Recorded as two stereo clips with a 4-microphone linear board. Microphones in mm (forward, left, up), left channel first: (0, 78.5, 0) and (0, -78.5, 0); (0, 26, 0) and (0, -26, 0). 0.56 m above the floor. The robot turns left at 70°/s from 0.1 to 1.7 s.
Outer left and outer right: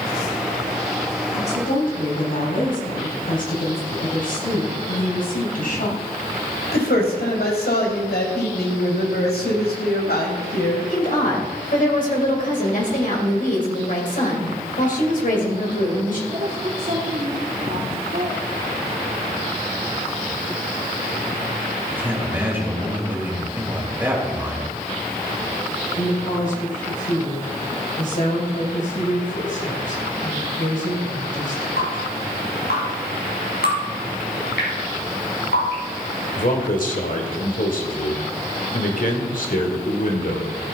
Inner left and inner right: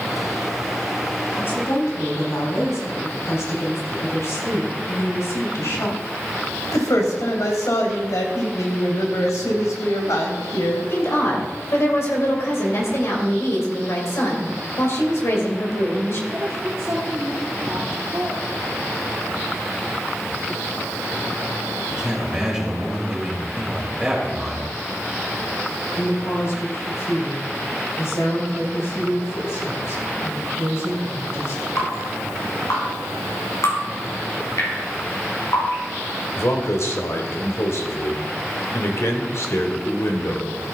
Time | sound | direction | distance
1.3 | a woman speaking | 35° left (ahead or behind) | 3.5 m
6.7 | a man speaking | 75° left (ahead or behind) | 3 m
10.9 | a woman speaking | 55° left (ahead or behind) | 3 m
16.3 | a woman speaking | 45° right (ahead or behind) | 1.7 m
21.9 | a man speaking | 15° right (ahead or behind) | 3 m
26.0 | a woman speaking | 50° left (ahead or behind) | 3.5 m
31.8 | dripping | 80° left | 4 m
36.4 | a man speaking | 55° left (ahead or behind) | 2 m